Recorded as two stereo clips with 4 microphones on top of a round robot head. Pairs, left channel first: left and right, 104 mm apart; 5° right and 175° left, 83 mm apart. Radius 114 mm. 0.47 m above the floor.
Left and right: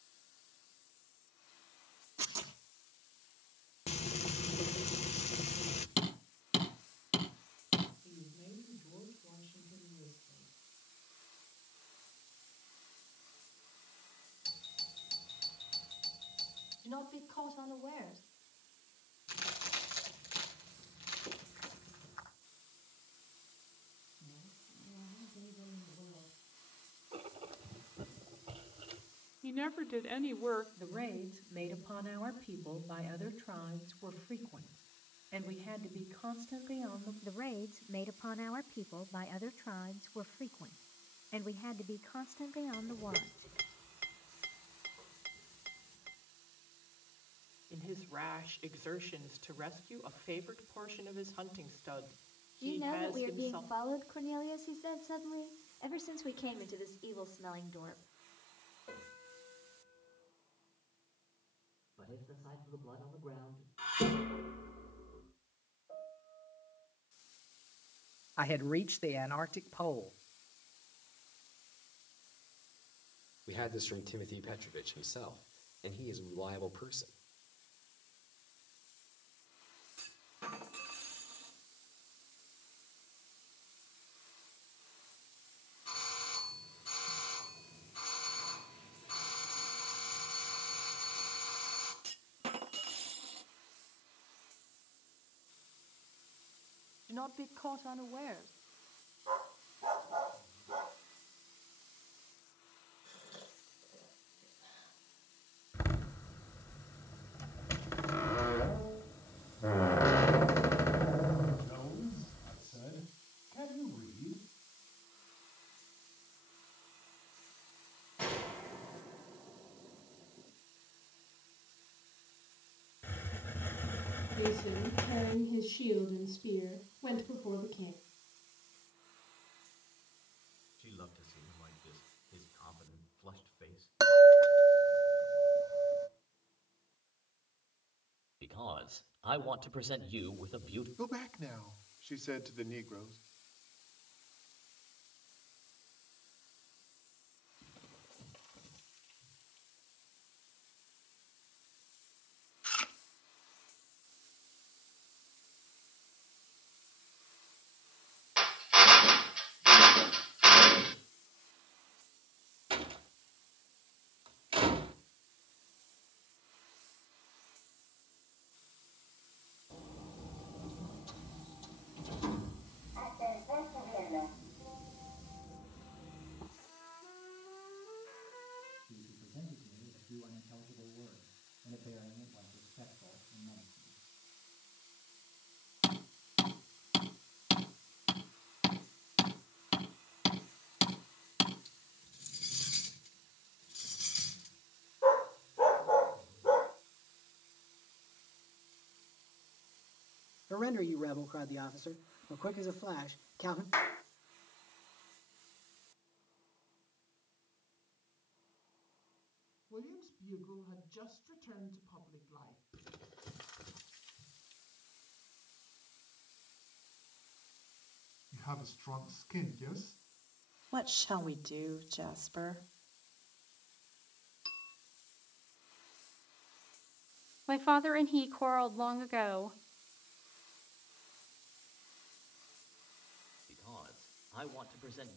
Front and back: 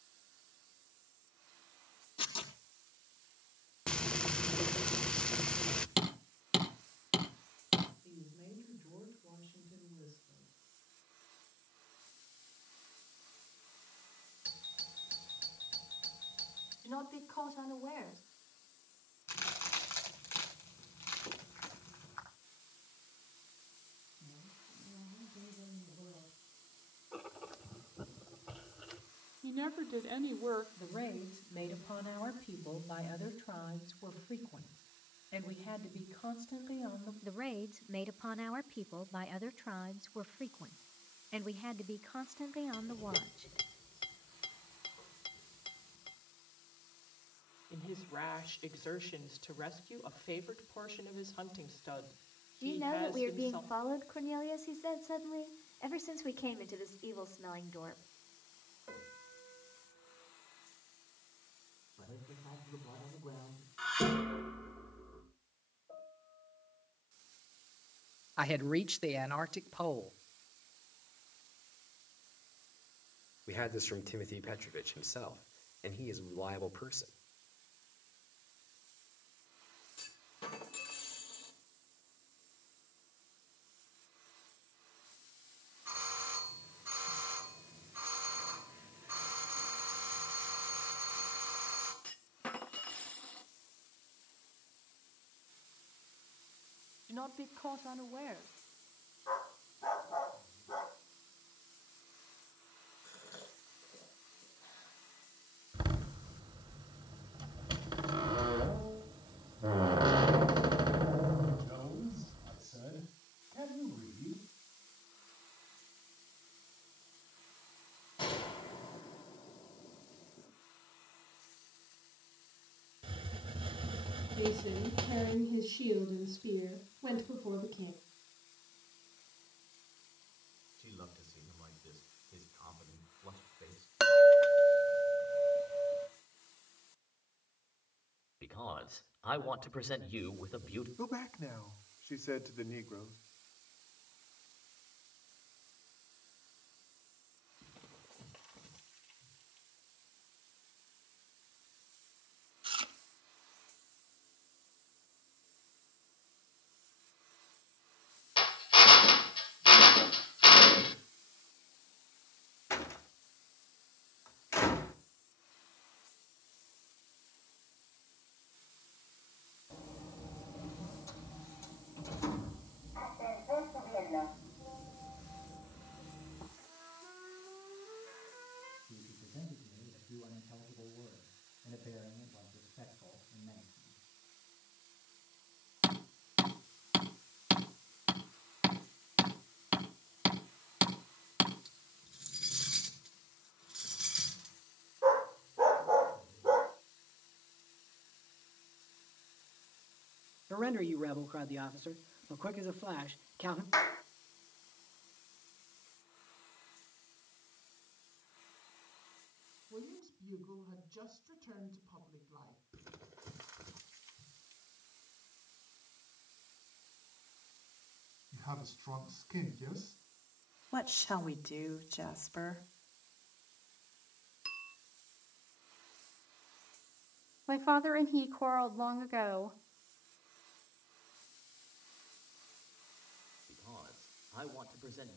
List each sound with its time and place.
2.2 s tearing paper: 20° right, 3.5 m
3.9 s frying: 75° left, 0.7 m
6.0 s hammering: 90° left, 4.5 m
8.0 s a woman speaking: 115° left, 10 m
14.4 s a doorbell: 105° left, 3.5 m
16.8 s a woman speaking: 55° left, 4.5 m
19.3 s a crack: 55° left, 7 m
24.2 s a woman speaking: 135° left, 8 m
27.1 s writing: 95° right, 1.1 m
29.4 s a woman speaking: 165° left, 1.1 m
30.8 s a woman speaking: 10° right, 4 m
37.2 s a woman speaking: 95° left, 0.7 m
42.7 s a clink: 20° right, 0.9 m
47.7 s a woman speaking: 25° right, 2 m
52.6 s a woman speaking: 45° left, 1.9 m
58.9 s a piano: 105° left, 7 m
62.0 s a man speaking: 20° left, 7 m
63.8 s dishes clattering: 80° left, 5 m
65.9 s a piano: 20° left, 8.5 m
68.4 s a man speaking: 95° left, 0.8 m
73.5 s a man speaking: 50° left, 1.7 m
80.0 s a clunk: 15° right, 4 m
85.8 s a doorbell: 115° left, 4 m
92.0 s a clunk: 80° right, 0.6 m
97.1 s a woman speaking: 140° right, 0.8 m
99.3 s a dog barking: 50° right, 2 m
103.0 s a gasp: 50° left, 8.5 m
105.7 s a door slam: 150° left, 2.5 m
111.6 s a man speaking: 130° left, 5 m
118.2 s a gunshot: 10° left, 3.5 m
123.0 s a hiss: 160° left, 0.6 m
124.4 s a woman speaking: 135° left, 7 m
130.8 s a man speaking: 130° left, 4.5 m
134.0 s a chime: 105° right, 0.8 m
138.4 s a man speaking: 70° right, 1.7 m
141.0 s a man speaking: 5° left, 1.4 m
147.6 s crumpling: 95° left, 6 m
152.6 s chewing: 170° left, 0.7 m
158.4 s a drill: 10° right, 1.4 m
162.7 s a door slam: 60° right, 1.2 m
169.7 s a sliding door: 45° left, 5 m
176.6 s a trumpet: 110° left, 5.5 m
178.9 s a man speaking: 55° left, 5.5 m
185.8 s hammering: 105° left, 2 m
191.7 s cutlery clinking: 90° left, 4.5 m
195.0 s a dog barking: 120° left, 6.5 m
200.5 s a man speaking: 120° left, 1.4 m
203.7 s a clap: 30° left, 1.1 m
209.7 s a woman speaking: 135° left, 5.5 m
212.7 s crumpling: 125° left, 2.5 m
218.3 s a man speaking: 135° left, 4 m
220.7 s a woman speaking: 55° right, 1.4 m
224.4 s a bell: 100° left, 1.7 m
227.5 s a woman speaking: 165° right, 1.0 m
233.5 s a man speaking: 160° left, 1.6 m